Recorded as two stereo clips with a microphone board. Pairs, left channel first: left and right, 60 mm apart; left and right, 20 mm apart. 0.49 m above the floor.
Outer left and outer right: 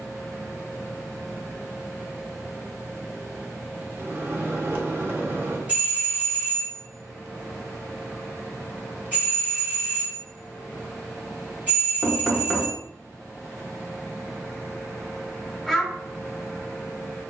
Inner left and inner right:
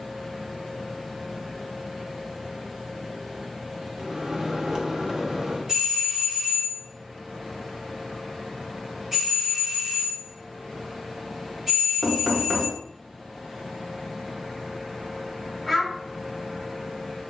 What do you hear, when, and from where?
4.0 s a microwave: 40° right (ahead or behind), 0.6 m
5.7 s a doorbell: 30° right (ahead or behind), 1.5 m
12.0 s knocking: 5° right (ahead or behind), 0.8 m
15.7 s a child speaking: 5° left (ahead or behind), 0.8 m